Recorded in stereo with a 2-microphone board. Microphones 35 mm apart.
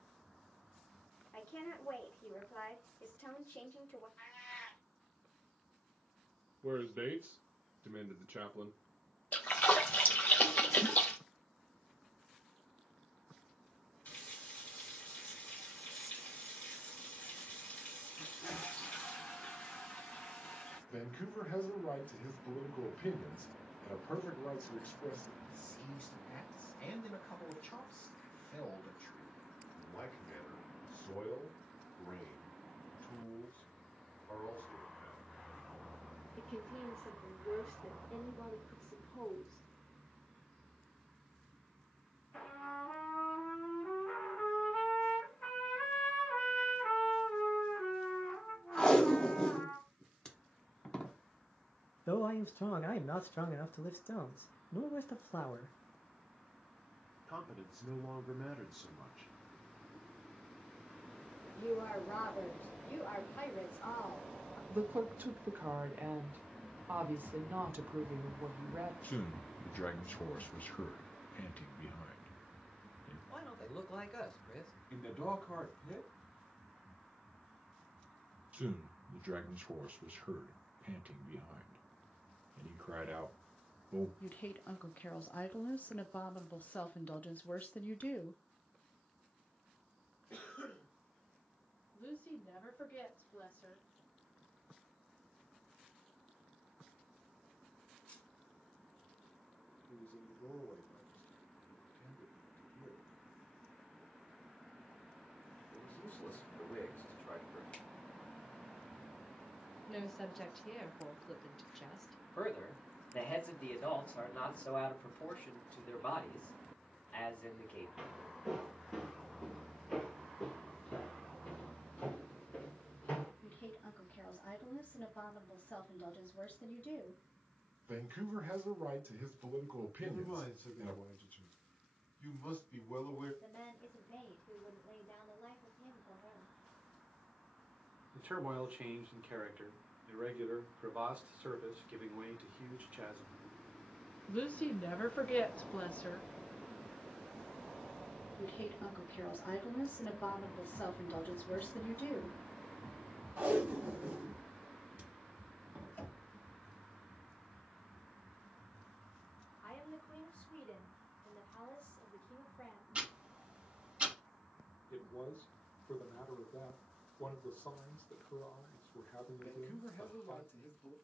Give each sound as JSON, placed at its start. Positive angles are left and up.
{"t": 1.3, "sound": "a woman speaking", "side_deg": 80, "distance_m": 1.3}
{"t": 4.2, "sound": "a cat meowing", "side_deg": 45, "distance_m": 1.7}
{"t": 6.6, "sound": "a man speaking", "side_deg": -70, "distance_m": 0.5}
{"t": 9.3, "sound": "a splash", "side_deg": 55, "distance_m": 0.6}
{"t": 14.1, "sound": "a running tap", "side_deg": 60, "distance_m": 2.0}
{"t": 18.2, "sound": "a toilet flushing", "side_deg": 50, "distance_m": 0.9}
{"t": 20.9, "sound": "a man speaking", "side_deg": 50, "distance_m": 1.3}
{"t": 25.4, "sound": "a man speaking", "side_deg": 45, "distance_m": 1.6}
{"t": 29.8, "sound": "a man speaking", "side_deg": 60, "distance_m": 2.5}
{"t": 36.4, "sound": "a woman speaking", "side_deg": 20, "distance_m": 0.7}
{"t": 42.3, "sound": "a trumpet", "side_deg": 30, "distance_m": 1.2}
{"t": 48.8, "sound": "tape being pulled", "side_deg": 25, "distance_m": 0.6}
{"t": 52.1, "sound": "a man speaking", "side_deg": 80, "distance_m": 0.5}
{"t": 57.3, "sound": "a man speaking", "side_deg": 0, "distance_m": 0.6}
{"t": 61.5, "sound": "a woman speaking", "side_deg": 75, "distance_m": 1.5}
{"t": 64.7, "sound": "a woman speaking", "side_deg": -65, "distance_m": 0.8}
{"t": 69.0, "sound": "a man speaking", "side_deg": 50, "distance_m": 0.5}
{"t": 73.3, "sound": "a man speaking", "side_deg": 20, "distance_m": 0.8}
{"t": 74.9, "sound": "a man speaking", "side_deg": 35, "distance_m": 1.4}
{"t": 78.5, "sound": "a man speaking", "side_deg": -45, "distance_m": 0.6}
{"t": 84.2, "sound": "a woman speaking", "side_deg": 50, "distance_m": 0.5}
{"t": 90.3, "sound": "a cough", "side_deg": 75, "distance_m": 1.8}
{"t": 91.9, "sound": "a woman speaking", "side_deg": 75, "distance_m": 2.0}
{"t": 98.1, "sound": "a camera shutter", "side_deg": 50, "distance_m": 2.5}
{"t": 99.9, "sound": "a man speaking", "side_deg": 60, "distance_m": 1.5}
{"t": 105.7, "sound": "a man speaking", "side_deg": 55, "distance_m": 2.0}
{"t": 107.7, "sound": "a finger snap", "side_deg": 35, "distance_m": 1.4}
{"t": 109.9, "sound": "a woman speaking", "side_deg": 5, "distance_m": 0.8}
{"t": 112.4, "sound": "a man speaking", "side_deg": 55, "distance_m": 1.7}
{"t": 118.0, "sound": "footsteps", "side_deg": -20, "distance_m": 1.7}
{"t": 123.4, "sound": "a woman speaking", "side_deg": 55, "distance_m": 2.0}
{"t": 127.9, "sound": "a man speaking", "side_deg": -75, "distance_m": 1.1}
{"t": 130.0, "sound": "a man speaking", "side_deg": 60, "distance_m": 2.5}
{"t": 133.4, "sound": "a woman speaking", "side_deg": 60, "distance_m": 1.3}
{"t": 138.1, "sound": "a man speaking", "side_deg": -45, "distance_m": 1.0}
{"t": 144.3, "sound": "a woman speaking", "side_deg": 40, "distance_m": 0.5}
{"t": 148.4, "sound": "a woman speaking", "side_deg": 80, "distance_m": 1.7}
{"t": 153.4, "sound": "tape being pulled", "side_deg": -65, "distance_m": 1.1}
{"t": 156.0, "sound": "knocking", "side_deg": 65, "distance_m": 1.8}
{"t": 159.6, "sound": "a woman speaking", "side_deg": 40, "distance_m": 1.4}
{"t": 162.9, "sound": "ticking", "side_deg": -35, "distance_m": 1.2}
{"t": 164.9, "sound": "a man speaking", "side_deg": 85, "distance_m": 1.9}
{"t": 169.4, "sound": "a man speaking", "side_deg": 75, "distance_m": 1.0}